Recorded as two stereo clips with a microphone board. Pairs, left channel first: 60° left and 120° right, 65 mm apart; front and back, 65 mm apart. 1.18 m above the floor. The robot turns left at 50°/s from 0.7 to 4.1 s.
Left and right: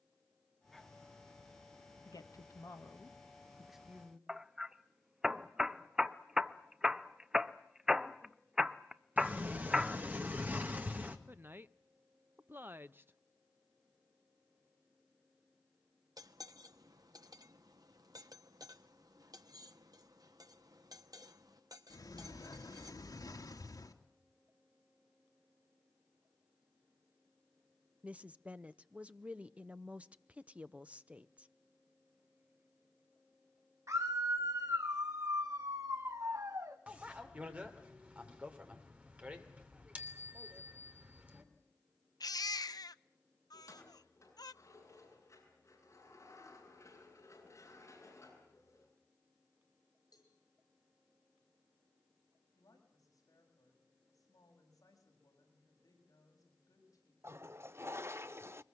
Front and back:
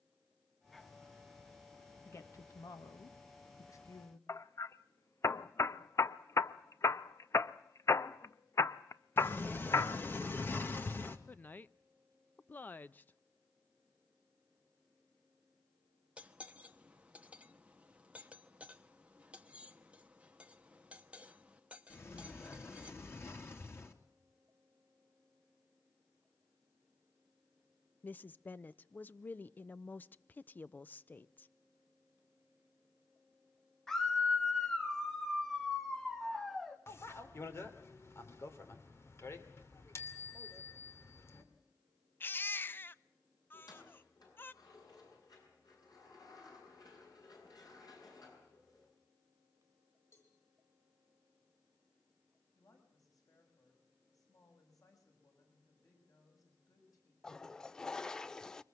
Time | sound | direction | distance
2.0 | a woman speaking | 50° left | 1.7 m
4.3 | hammering | 40° right | 0.8 m
9.2 | a sliding door | 55° right | 1.9 m
11.3 | a woman speaking | 65° right | 0.6 m
16.2 | cutlery clinking | 110° right | 1.0 m
21.9 | a sliding door | 50° left | 2.5 m
28.0 | a woman speaking | 55° right | 0.7 m
33.9 | a scream | 85° right | 1.4 m
36.9 | a bicycle bell | 50° right | 2.5 m
42.2 | a baby crying | 55° left | 0.6 m
43.5 | keys jangling | 15° left | 9 m
50.1 | a cowbell | 50° left | 7 m
52.5 | a woman speaking | 30° left | 7.5 m
57.2 | a toilet flushing | 80° right | 0.6 m